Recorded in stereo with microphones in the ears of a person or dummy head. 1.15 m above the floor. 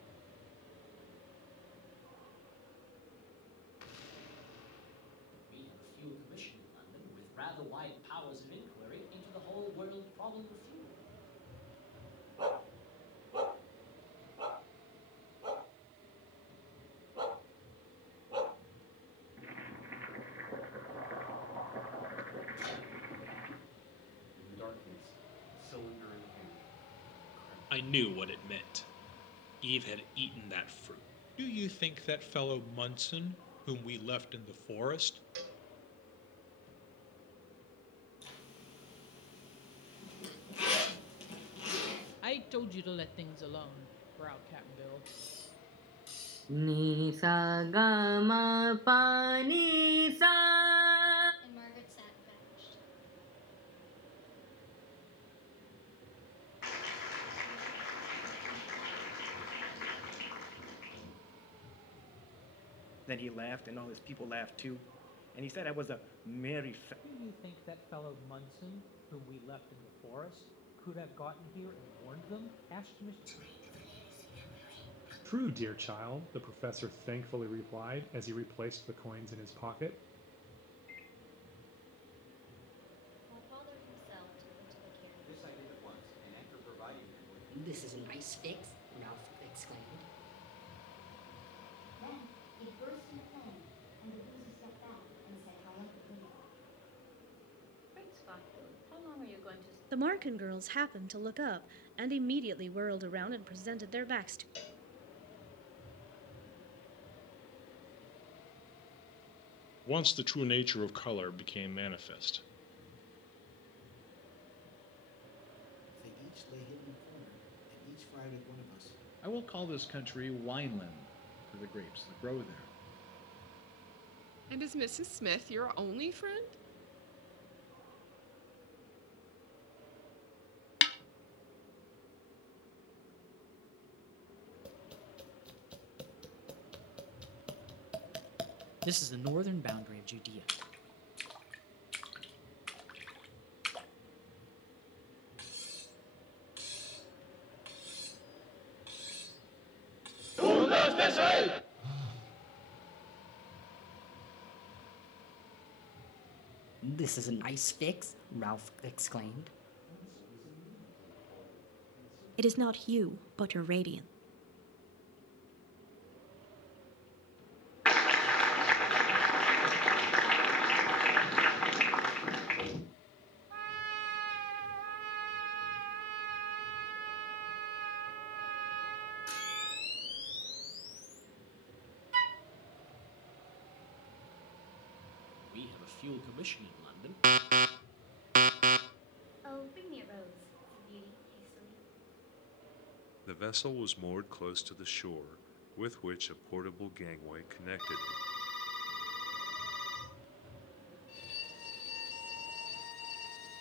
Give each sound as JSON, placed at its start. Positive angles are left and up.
{"t": 3.8, "sound": "an explosion", "side_deg": 85, "distance_m": 3.0}
{"t": 5.5, "sound": "a man speaking", "side_deg": 60, "distance_m": 7.0}
{"t": 12.4, "sound": "a dog barking", "side_deg": -25, "distance_m": 4.0}
{"t": 19.4, "sound": "boiling", "side_deg": -15, "distance_m": 4.5}
{"t": 22.6, "sound": "a microwave", "side_deg": 50, "distance_m": 7.0}
{"t": 24.4, "sound": "a man speaking", "side_deg": 30, "distance_m": 5.5}
{"t": 27.7, "sound": "a man speaking", "side_deg": 35, "distance_m": 1.3}
{"t": 31.4, "sound": "a man speaking", "side_deg": 40, "distance_m": 0.9}
{"t": 35.4, "sound": "a cowbell", "side_deg": -60, "distance_m": 2.5}
{"t": 38.2, "sound": "a zipper", "side_deg": 25, "distance_m": 6.0}
{"t": 42.2, "sound": "a woman speaking", "side_deg": 65, "distance_m": 0.6}
{"t": 45.0, "sound": "cutlery clinking", "side_deg": 30, "distance_m": 6.5}
{"t": 46.5, "sound": "singing", "side_deg": -20, "distance_m": 0.6}
{"t": 51.4, "sound": "a woman speaking", "side_deg": 20, "distance_m": 6.0}
{"t": 56.6, "sound": "a clap", "side_deg": 50, "distance_m": 7.0}
{"t": 63.1, "sound": "a man speaking", "side_deg": 10, "distance_m": 1.4}
{"t": 67.0, "sound": "a man speaking", "side_deg": 25, "distance_m": 1.1}
{"t": 73.3, "sound": "whispering", "side_deg": 40, "distance_m": 9.5}
{"t": 75.2, "sound": "a man speaking", "side_deg": -15, "distance_m": 0.9}
{"t": 80.9, "sound": "a microwave", "side_deg": 10, "distance_m": 4.5}
{"t": 83.3, "sound": "a woman speaking", "side_deg": -20, "distance_m": 4.5}
{"t": 85.3, "sound": "a man speaking", "side_deg": 20, "distance_m": 4.0}
{"t": 87.5, "sound": "a man speaking", "side_deg": -55, "distance_m": 3.5}
{"t": 92.0, "sound": "a woman speaking", "side_deg": 55, "distance_m": 5.5}
{"t": 98.0, "sound": "a woman speaking", "side_deg": -5, "distance_m": 4.0}
{"t": 99.9, "sound": "a woman speaking", "side_deg": -40, "distance_m": 0.6}
{"t": 104.5, "sound": "a cowbell", "side_deg": 35, "distance_m": 5.5}
{"t": 109.9, "sound": "a man speaking", "side_deg": 25, "distance_m": 0.8}
{"t": 115.9, "sound": "a man speaking", "side_deg": 80, "distance_m": 3.0}
{"t": 119.2, "sound": "a man speaking", "side_deg": 10, "distance_m": 0.9}
{"t": 124.5, "sound": "a woman speaking", "side_deg": -70, "distance_m": 0.6}
{"t": 130.8, "sound": "a snare drum", "side_deg": 55, "distance_m": 1.0}
{"t": 134.7, "sound": "tapping", "side_deg": -10, "distance_m": 1.8}
{"t": 138.8, "sound": "a man speaking", "side_deg": -75, "distance_m": 0.6}
{"t": 140.5, "sound": "a splash", "side_deg": -5, "distance_m": 0.8}
{"t": 145.4, "sound": "cutlery clinking", "side_deg": -15, "distance_m": 2.5}
{"t": 150.4, "sound": "a shout", "side_deg": -5, "distance_m": 0.6}
{"t": 151.8, "sound": "a phone buzzing", "side_deg": -35, "distance_m": 3.5}
{"t": 156.8, "sound": "a man speaking", "side_deg": 55, "distance_m": 0.9}
{"t": 159.9, "sound": "a man speaking", "side_deg": 45, "distance_m": 8.0}
{"t": 162.4, "sound": "a woman speaking", "side_deg": -65, "distance_m": 0.5}
{"t": 167.8, "sound": "a clap", "side_deg": 0, "distance_m": 2.5}
{"t": 173.5, "sound": "a trumpet", "side_deg": -55, "distance_m": 2.0}
{"t": 179.3, "sound": "a camera shutter", "side_deg": 65, "distance_m": 8.5}
{"t": 182.1, "sound": "a flute", "side_deg": -40, "distance_m": 0.6}
{"t": 185.5, "sound": "a man speaking", "side_deg": -75, "distance_m": 1.2}
{"t": 187.2, "sound": "an alarm", "side_deg": -40, "distance_m": 0.5}
{"t": 189.4, "sound": "a woman speaking", "side_deg": 0, "distance_m": 3.5}
{"t": 193.3, "sound": "a man speaking", "side_deg": 70, "distance_m": 0.6}
{"t": 197.8, "sound": "a phone ringing", "side_deg": 0, "distance_m": 3.5}
{"t": 201.1, "sound": "a violin", "side_deg": 75, "distance_m": 4.0}